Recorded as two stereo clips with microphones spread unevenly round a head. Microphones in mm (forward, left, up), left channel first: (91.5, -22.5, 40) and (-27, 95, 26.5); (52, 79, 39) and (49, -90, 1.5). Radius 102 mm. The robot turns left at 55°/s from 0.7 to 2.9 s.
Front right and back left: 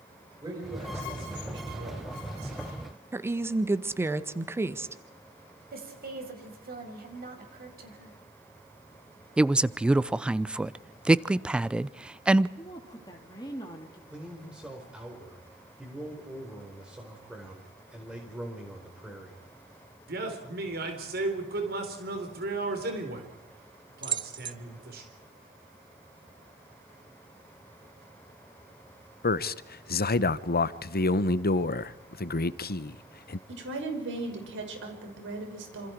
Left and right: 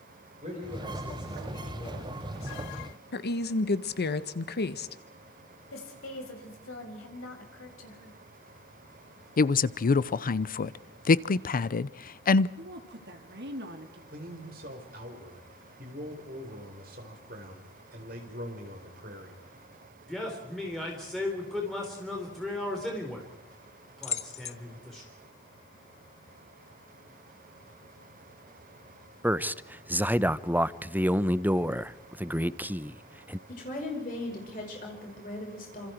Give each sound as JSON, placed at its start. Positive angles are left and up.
{"t": 0.4, "sound": "a man speaking", "azimuth_deg": -150, "distance_m": 5.0}
{"t": 3.1, "sound": "a woman speaking", "azimuth_deg": 60, "distance_m": 1.5}
{"t": 5.7, "sound": "a woman speaking", "azimuth_deg": 105, "distance_m": 6.0}
{"t": 9.4, "sound": "a woman speaking", "azimuth_deg": 55, "distance_m": 0.7}
{"t": 12.6, "sound": "a woman speaking", "azimuth_deg": -115, "distance_m": 3.0}
{"t": 14.1, "sound": "a man speaking", "azimuth_deg": -140, "distance_m": 4.5}
{"t": 20.1, "sound": "a man speaking", "azimuth_deg": 175, "distance_m": 4.0}
{"t": 24.0, "sound": "keys jangling", "azimuth_deg": 75, "distance_m": 0.6}
{"t": 29.2, "sound": "a man speaking", "azimuth_deg": -15, "distance_m": 0.9}
{"t": 33.5, "sound": "a woman speaking", "azimuth_deg": 140, "distance_m": 6.0}